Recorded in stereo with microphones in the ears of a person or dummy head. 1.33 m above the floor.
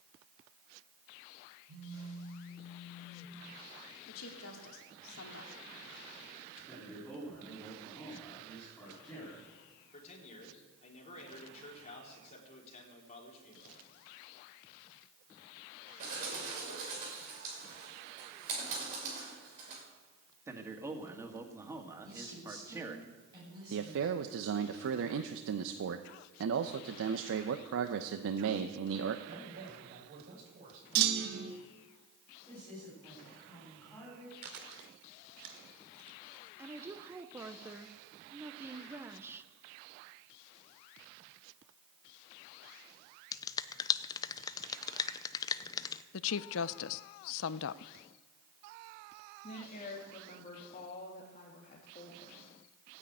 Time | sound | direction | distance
1.7 | a phone buzzing | 70° right (ahead or behind) | 5 m
4.1 | a woman speaking | 85° left | 2.5 m
6.7 | a man speaking | 10° left (ahead or behind) | 9 m
9.9 | a man speaking | 45° left (ahead or behind) | 4 m
16.0 | a bird | 45° right (ahead or behind) | 6 m
20.5 | a man speaking | 15° right (ahead or behind) | 1.8 m
22.0 | a woman speaking | 20° right (ahead or behind) | 10 m
23.7 | a man speaking | 75° right (ahead or behind) | 0.9 m
29.2 | a man speaking | 40° right (ahead or behind) | 8 m
30.9 | a clunk | 60° right (ahead or behind) | 1.3 m
32.5 | a woman speaking | 10° left (ahead or behind) | 9.5 m
34.4 | chewing | 65° right (ahead or behind) | 1.9 m
36.6 | a woman speaking | 10° right (ahead or behind) | 1.0 m
43.3 | a finger snap | 20° left (ahead or behind) | 0.5 m
46.1 | a woman speaking | 80° left | 0.5 m
49.4 | a woman speaking | 45° left (ahead or behind) | 2 m